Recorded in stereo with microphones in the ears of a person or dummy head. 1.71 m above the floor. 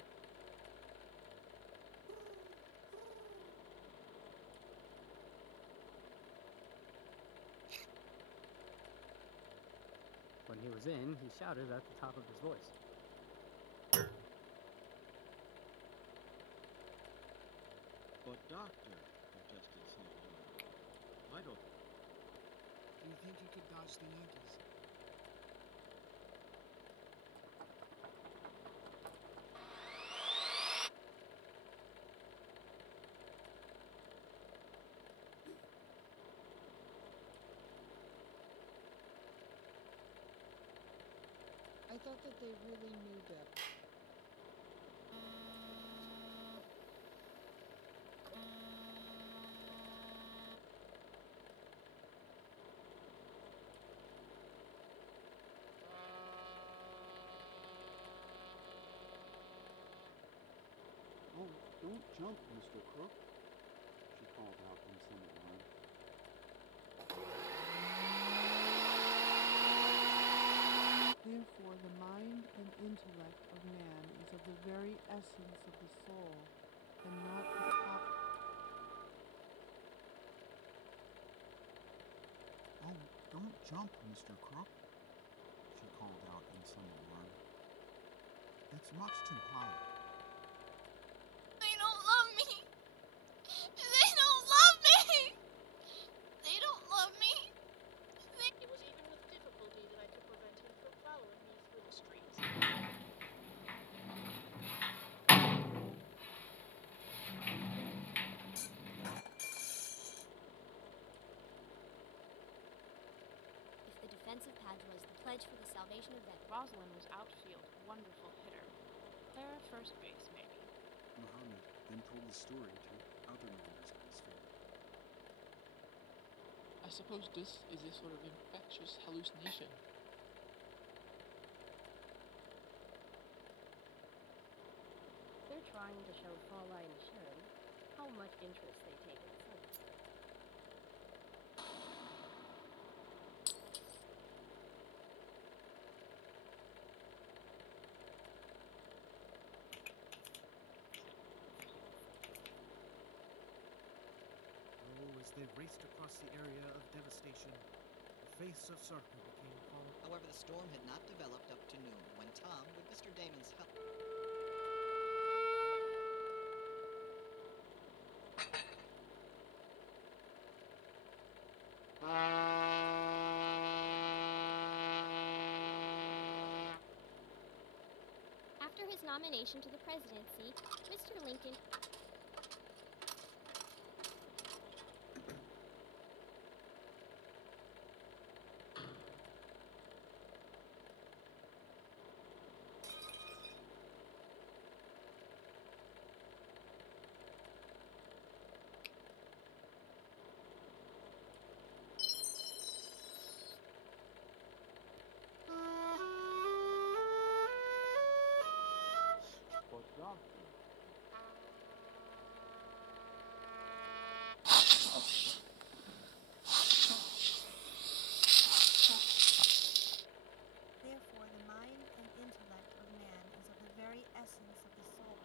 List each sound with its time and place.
2.1 s a bird: 55° right (ahead or behind)
7.7 s a zipper: 40° right (ahead or behind)
10.5 s a man speaking: 75° left (ahead or behind)
13.9 s a clunk: 60° right (ahead or behind)
18.2 s a man speaking: 10° left (ahead or behind)
20.6 s a finger snap: 10° left (ahead or behind)
23.0 s a man speaking: 75° right (ahead or behind)
27.4 s knocking: 50° right (ahead or behind)
29.6 s sawing: centre (ahead or behind)
35.5 s a whoosh: 60° left (ahead or behind)
41.9 s a woman speaking: 25° right (ahead or behind)
43.6 s a clap: 50° right (ahead or behind)
45.1 s a phone buzzing: 20° right (ahead or behind)
55.8 s a trumpet: 30° right (ahead or behind)
61.3 s a man speaking: 40° right (ahead or behind)
67.0 s a blender: 15° right (ahead or behind)
71.2 s a woman speaking: 60° left (ahead or behind)
77.0 s a whoosh: 45° right (ahead or behind)
82.8 s a man speaking: 75° right (ahead or behind)
89.1 s a doorbell: 30° left (ahead or behind)
91.6 s crying: 80° right
98.6 s a woman speaking: 60° left (ahead or behind)
102.4 s a sliding door: 10° left (ahead or behind)
108.5 s a clunk: 55° left (ahead or behind)
113.9 s a woman speaking: 60° left (ahead or behind)
116.5 s a woman speaking: 5° right (ahead or behind)
121.2 s a man speaking: 60° left (ahead or behind)
126.8 s a woman speaking: 25° left (ahead or behind)
129.5 s a snare drum: 10° right (ahead or behind)
135.5 s a woman speaking: 5° right (ahead or behind)
139.7 s a rattle: 40° right (ahead or behind)
141.6 s an explosion: 25° left (ahead or behind)
143.5 s breaking glass: 60° left (ahead or behind)
149.7 s a pop: 40° left (ahead or behind)
154.8 s a man speaking: 55° right (ahead or behind)
160.0 s a man speaking: 50° left (ahead or behind)
163.8 s a flute: centre (ahead or behind)
168.4 s dishes clattering: 40° left (ahead or behind)
172.0 s a trumpet: 40° left (ahead or behind)
178.6 s a woman speaking: 20° left (ahead or behind)
180.6 s a dropped coin: 55° right (ahead or behind)
185.2 s a door slam: 60° left (ahead or behind)
188.8 s a door slam: 25° left (ahead or behind)
192.8 s dishes clattering: 15° right (ahead or behind)
198.8 s a finger snap: 45° left (ahead or behind)
202.0 s a chime: 75° left (ahead or behind)
205.5 s a flute: 70° right (ahead or behind)
209.7 s a man speaking: 15° left (ahead or behind)
211.1 s a trumpet: 65° right (ahead or behind)
214.4 s breathing: 50° right (ahead or behind)
220.8 s a woman speaking: 60° left (ahead or behind)